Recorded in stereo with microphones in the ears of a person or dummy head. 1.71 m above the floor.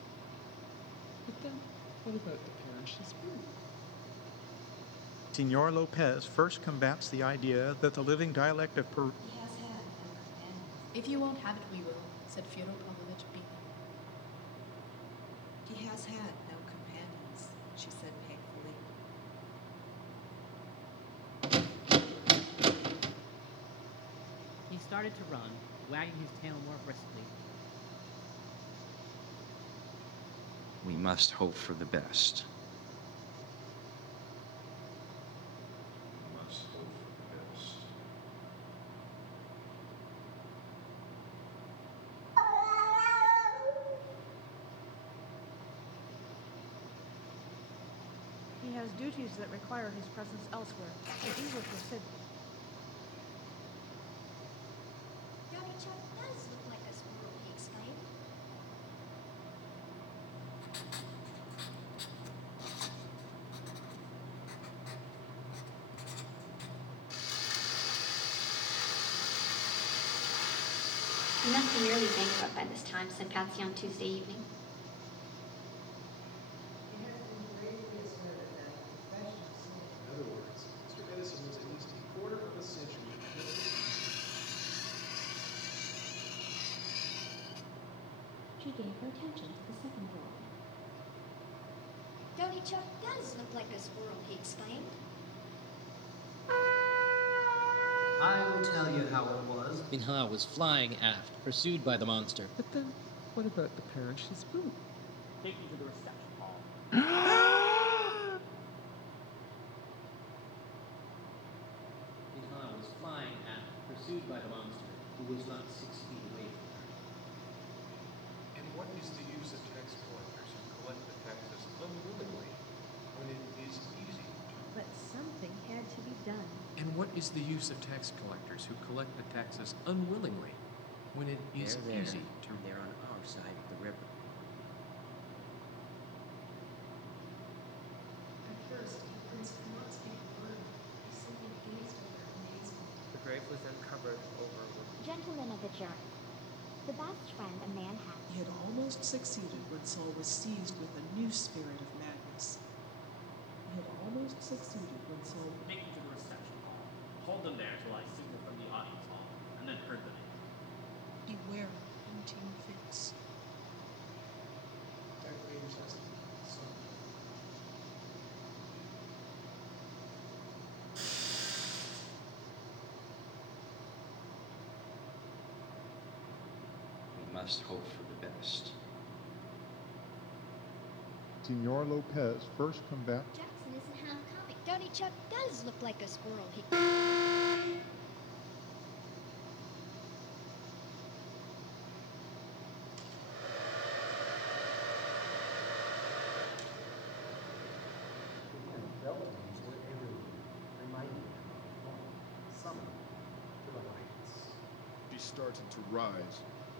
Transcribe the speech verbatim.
But then, what about the parish dispute? Senor Lopez first combats the idea that the living dialect of Peru... He has had it. If you won't have it, we will, said Fyodor Pavlovich beaming. He has had no companions, she said painfully. He started to run, wagging his tail more briskly. We must hope for the best. We must hope for the best. He has duties that require his presence elsewhere. If he were forbidden. Daddy Chuck does look like a squirrel, he exclaimed. You must be nearly bankrupt by this time, said Patsy on Tuesday evening. He has been greatly asserted that confession sin. In other words, Mister Edison was at least a quarter of a century. She gave her attention to the second drawing. Daddy Chuck does look like a squirrel, he exclaimed. I will tell you how it was. Minha was flying aft, pursued by the monster. But then, what about the parish dispute? Take me to the reception hall. Minha was flying aft, pursued by the monster, who was not six feet away from her. And what is the use of tax collectors who collect the taxes unwillingly when it is easy to? But something had to be done. And what is the use of tax collectors who collect the taxes unwillingly when it is they're easy there. to... They're on our side of the river. At first, the prince could not speak a word. He simply gazed with her amazement. The grave was then covered over with... Gentlemen of the journey, the best friend a man has. He had almost succeeded when Saul was seized with a new spirit of madness. He had almost succeeded when Saul... Take me to the reception. Hold them there till I signal from the audience hall, and then herd them in. Beware of hunting fits. That range has to be something. We must hope for the best. Senor Lopez first combats... Jackson isn't half comic. Daddy Chuck does look like a squirrel. He... She started to rise.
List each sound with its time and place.
1.3 s a woman speaking: 45° left (ahead or behind), 2.5 m
5.3 s a man speaking: 70° left (ahead or behind), 0.5 m
9.2 s a woman speaking: 30° right (ahead or behind), 8.5 m
10.9 s a woman speaking: 75° left (ahead or behind), 3 m
15.7 s a woman speaking: 65° left (ahead or behind), 3.5 m
21.4 s a rattle: 30° right (ahead or behind), 1.0 m
24.7 s a man speaking: 55° left (ahead or behind), 0.7 m
30.8 s a man speaking: 65° right (ahead or behind), 0.5 m
36.1 s a man speaking: 85° right, 9 m
42.4 s a scream: 40° right (ahead or behind), 2.5 m
48.6 s a woman speaking: centre (ahead or behind), 1.4 m
51.0 s tearing paper: 45° left (ahead or behind), 1.8 m
55.5 s a woman speaking: 65° left (ahead or behind), 4 m
60.3 s writing: 50° left (ahead or behind), 1.5 m
67.1 s sawing: 75° left (ahead or behind), 3.5 m
71.4 s a woman speaking: 5° left (ahead or behind), 6 m
76.9 s a man speaking: 70° right (ahead or behind), 8 m
80.0 s a man speaking: 15° left (ahead or behind), 5.5 m
83.1 s cutlery clinking: 60° left (ahead or behind), 1.7 m
88.6 s a woman speaking: 35° right (ahead or behind), 3 m
92.4 s a woman speaking: 50° left (ahead or behind), 4 m
96.5 s a trumpet: 80° right, 2 m
98.2 s a man speaking: 60° left (ahead or behind), 5.5 m
99.9 s a man speaking: 30° right (ahead or behind), 1.0 m
102.6 s a woman speaking: 55° left (ahead or behind), 0.7 m
105.4 s a man speaking: 25° left (ahead or behind), 0.8 m
106.9 s a gasp: 15° left (ahead or behind), 0.5 m
112.3 s a man speaking: 5° left (ahead or behind), 4.5 m
118.5 s a man speaking: 5° right (ahead or behind), 6.5 m
124.7 s a woman speaking: 40° right (ahead or behind), 1.3 m
126.8 s a man speaking: 85° left, 1.9 m
131.6 s a man speaking: 60° right (ahead or behind), 1.5 m
138.4 s a woman speaking: 70° right (ahead or behind), 7.5 m
143.1 s a man speaking: 60° right (ahead or behind), 1.4 m
145.0 s a woman speaking: 5° right (ahead or behind), 1.4 m
148.3 s a woman speaking: 75° right (ahead or behind), 2.5 m
153.7 s a woman speaking: 65° right (ahead or behind), 2.5 m
155.7 s a man speaking: 80° left, 2.5 m
161.3 s a woman speaking: 50° right (ahead or behind), 1.3 m
165.2 s a man speaking: 50° right (ahead or behind), 10 m
170.9 s breaking glass: 80° right, 10 m
177.1 s a man speaking: 5° left (ahead or behind), 5 m
181.4 s a man speaking: 30° left (ahead or behind), 0.6 m
183.3 s a woman speaking: 45° right (ahead or behind), 3.5 m
184.7 s a woman speaking: 40° left (ahead or behind), 0.9 m
186.7 s an alarm: 20° right (ahead or behind), 3.5 m
193.0 s a hair dryer: 75° right (ahead or behind), 5 m
198.5 s a man speaking: 10° left (ahead or behind), 7.5 m
205.1 s a man speaking: 60° left (ahead or behind), 1.0 m